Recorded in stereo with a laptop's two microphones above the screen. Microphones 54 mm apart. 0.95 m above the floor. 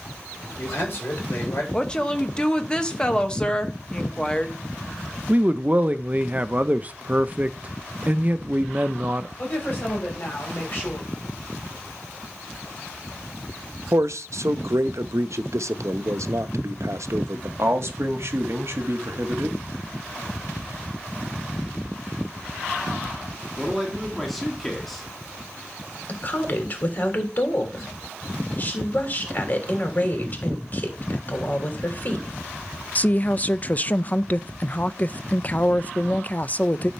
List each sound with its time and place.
0.4 s a man speaking: 40° left (ahead or behind), 4.5 m
1.7 s a woman speaking: 15° left (ahead or behind), 0.9 m
5.3 s a man speaking: 30° right (ahead or behind), 0.5 m
9.4 s a woman speaking: 35° left (ahead or behind), 5.5 m
13.9 s a man speaking: 70° right (ahead or behind), 0.7 m
17.6 s a man speaking: 55° right (ahead or behind), 1.2 m
23.6 s a man speaking: centre (ahead or behind), 2.0 m
26.1 s a woman speaking: 40° left (ahead or behind), 3 m
33.0 s a woman speaking: 35° left (ahead or behind), 0.5 m